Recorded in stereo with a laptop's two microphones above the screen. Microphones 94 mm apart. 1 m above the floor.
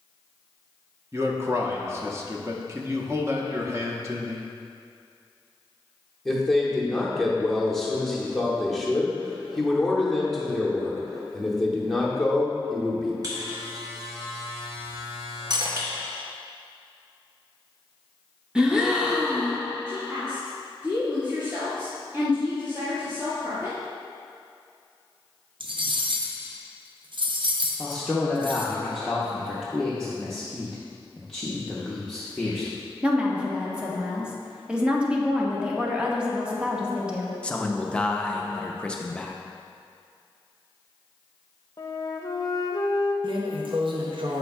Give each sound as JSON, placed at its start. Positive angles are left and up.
{"t": 1.1, "sound": "a man speaking", "side_deg": -30, "distance_m": 0.9}
{"t": 6.2, "sound": "a man speaking", "side_deg": 5, "distance_m": 1.1}
{"t": 13.2, "sound": "a buzzer", "side_deg": -40, "distance_m": 1.1}
{"t": 15.5, "sound": "cutlery clinking", "side_deg": -45, "distance_m": 0.7}
{"t": 18.6, "sound": "a gasp", "side_deg": -10, "distance_m": 1.0}
{"t": 19.9, "sound": "a woman speaking", "side_deg": -30, "distance_m": 1.6}
{"t": 25.6, "sound": "cutlery clinking", "side_deg": -60, "distance_m": 0.6}
{"t": 27.8, "sound": "a man speaking", "side_deg": 5, "distance_m": 0.8}
{"t": 33.0, "sound": "a woman speaking", "side_deg": -10, "distance_m": 0.8}
{"t": 37.4, "sound": "a man speaking", "side_deg": 10, "distance_m": 0.5}
{"t": 41.8, "sound": "a flute", "side_deg": 35, "distance_m": 0.7}
{"t": 43.2, "sound": "a drawer", "side_deg": -60, "distance_m": 0.6}